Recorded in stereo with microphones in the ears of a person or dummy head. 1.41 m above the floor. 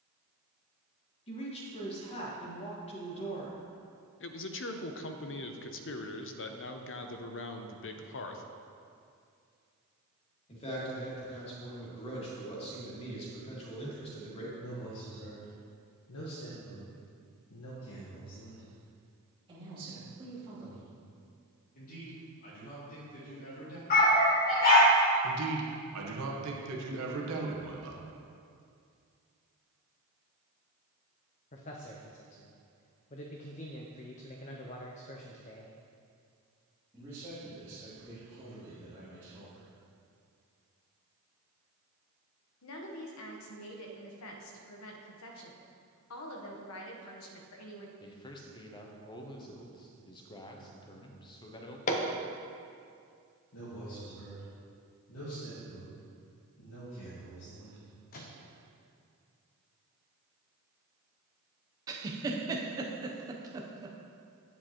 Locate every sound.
1.3 s a woman speaking: 35° left (ahead or behind), 1.4 m
4.2 s a man speaking: 55° left (ahead or behind), 0.6 m
10.5 s a man speaking: 35° left (ahead or behind), 1.8 m
14.6 s a man speaking: 80° left, 1.2 m
19.5 s a man speaking: 25° right (ahead or behind), 2.5 m
21.8 s a man speaking: 80° left, 2.5 m
23.9 s a dog barking: 45° left (ahead or behind), 1.6 m
25.2 s a man speaking: 80° right, 1.3 m
31.5 s a man speaking: 40° left (ahead or behind), 0.6 m
36.9 s a man speaking: 20° right (ahead or behind), 2.5 m
42.6 s a woman speaking: 75° left (ahead or behind), 1.0 m
48.0 s a man speaking: 25° left (ahead or behind), 0.9 m
51.9 s hammering: 40° left (ahead or behind), 0.7 m
53.5 s a man speaking: 80° left, 2.0 m
58.1 s a microwave: 45° left (ahead or behind), 0.7 m
61.9 s a giggle: 20° right (ahead or behind), 0.7 m